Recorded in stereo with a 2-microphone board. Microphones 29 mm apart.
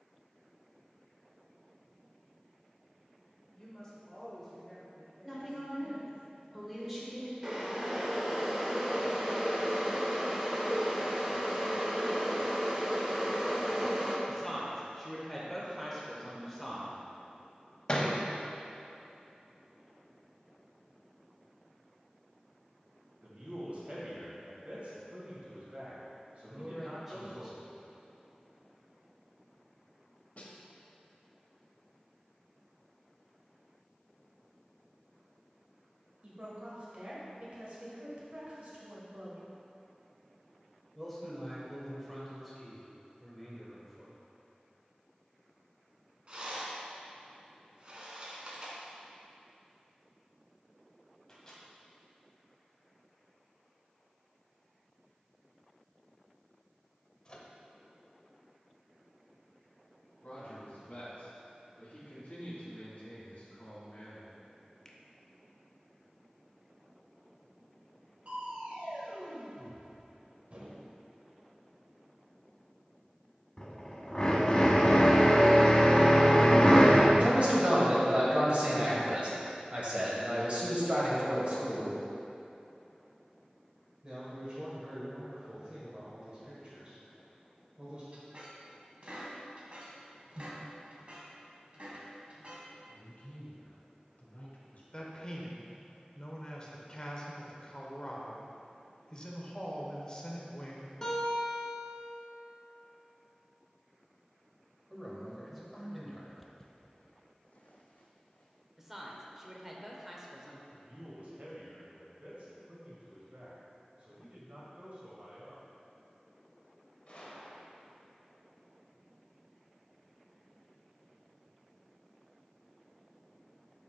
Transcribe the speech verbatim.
Napangalan, o leadership indicator Besides, she would have had both high schools on her side. The mule was heavier and Betson took him to his back, so he did not tumble over. He broke off there because he heard the breakfast word blowing. Wilson and I pulled him front on ski the remainder of the foot. Roger was vexed, but he continued to maintain his calm manner. Tell Mister Dominic that I've gone to Saint Agatha's, I said, and I was soon striding toward the school. Now, there's one very wonderful thing about all those pictures. All those... Arcadia. The night was... That painting, known as the Chasm of the Colorado, is in a hall in the Senate wing. A Roman mother has abandoned her. Besides, she would have had both high schools on... The mule was heavier, and Betson took him to his back, so he did not go so high up.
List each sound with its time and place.
3.6 s a woman speaking: 25° left (ahead or behind), 1.5 m; by 6.2 s 25° right (ahead or behind), 3.5 m
5.2 s a woman speaking: 10° right (ahead or behind), 1.3 m
7.4 s boiling: 20° right (ahead or behind), 1.1 m
14.3 s a woman speaking: 5° left (ahead or behind), 0.9 m
17.9 s a thud: 30° left (ahead or behind), 0.9 m
23.2 s a man speaking: 50° right (ahead or behind), 2 m
26.5 s a man speaking: 10° right (ahead or behind), 1.3 m
30.4 s a snare drum: 55° left (ahead or behind), 1.2 m
36.2 s a woman speaking: 45° right (ahead or behind), 1.4 m
41.0 s a man speaking: 5° left (ahead or behind), 1.9 m
46.3 s a rattle: 35° right (ahead or behind), 1.3 m
51.3 s a microwave: 20° left (ahead or behind), 1.5 m
57.2 s a microwave: 30° left (ahead or behind), 0.8 m
60.2 s a man speaking: 60° left (ahead or behind), 2 m
64.8 s a finger snap: 20° left (ahead or behind), 0.6 m
68.2 s crushing: 45° right (ahead or behind), 1.0 m
73.6 s a drill: 25° left (ahead or behind), 1.0 m
77.2 s a man speaking: 45° right (ahead or behind), 1.8 m
84.0 s a man speaking: 30° right (ahead or behind), 1.8 m
88.1 s a squeak: 40° right (ahead or behind), 1.2 m
92.9 s a man speaking: 55° left (ahead or behind), 2.0 m
94.9 s a man speaking: 25° left (ahead or behind), 0.9 m
101.0 s a guitar: 15° left (ahead or behind), 1.6 m
104.9 s a man speaking: 5° right (ahead or behind), 1.6 m
106.3 s footsteps: 10° right (ahead or behind), 0.6 m; by 108.5 s 75° left (ahead or behind), 1.6 m
108.8 s a woman speaking: 15° right (ahead or behind), 0.9 m
110.7 s a man speaking: 55° right (ahead or behind), 1.9 m
117.1 s a gunshot: 40° left (ahead or behind), 1.1 m